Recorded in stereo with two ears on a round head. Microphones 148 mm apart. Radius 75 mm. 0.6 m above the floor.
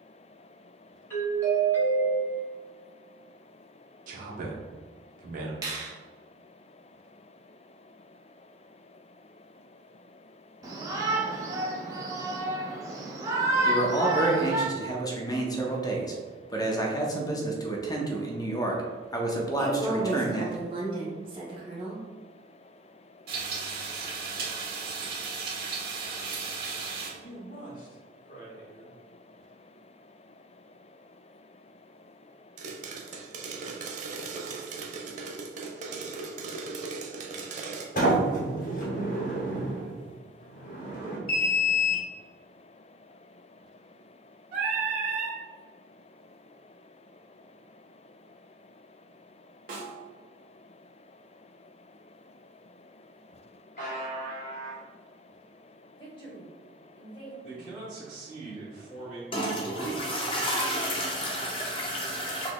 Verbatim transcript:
Kabe, kamel. You were all very anxious to have us remain several days, but as I had some business to attend to in New York, I was obliged to return that. In London, said the Colonel. You must, cried Andrew. They cannot succeed in forming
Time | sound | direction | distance
1.1 | a doorbell | 15° left (ahead or behind) | 1.9 m
4.1 | a man speaking | 55° right (ahead or behind) | 1.0 m
5.6 | a finger snap | 25° right (ahead or behind) | 1.1 m
10.6 | a shout | 20° right (ahead or behind) | 1.0 m
13.7 | a man speaking | 25° left (ahead or behind) | 0.6 m
19.6 | a woman speaking | 30° right (ahead or behind) | 1.2 m
23.3 | frying | 65° right (ahead or behind) | 1.5 m
27.2 | a man speaking | 55° left (ahead or behind) | 1.3 m
32.6 | a pop | 45° right (ahead or behind) | 0.7 m
38.0 | a sliding door | 55° left (ahead or behind) | 1.2 m
41.3 | an alarm | 55° left (ahead or behind) | 0.7 m
44.5 | singing | 55° right (ahead or behind) | 1.2 m
49.7 | a snare drum | 60° right (ahead or behind) | 1.2 m
53.8 | a buzzer | 50° left (ahead or behind) | 1.3 m
56.0 | a woman speaking | 30° left (ahead or behind) | 1.9 m
57.4 | a man speaking | 5° right (ahead or behind) | 1.3 m
59.3 | a toilet flushing | 30° left (ahead or behind) | 0.5 m